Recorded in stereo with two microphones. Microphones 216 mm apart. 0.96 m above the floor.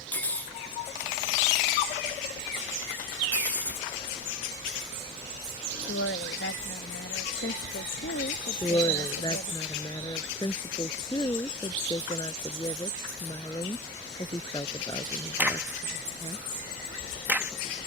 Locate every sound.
0.1 s cutlery clinking: 10° left (ahead or behind)
5.8 s a woman speaking: 65° left (ahead or behind)
8.5 s a woman speaking: 20° left (ahead or behind)
15.4 s a crack: 10° right (ahead or behind)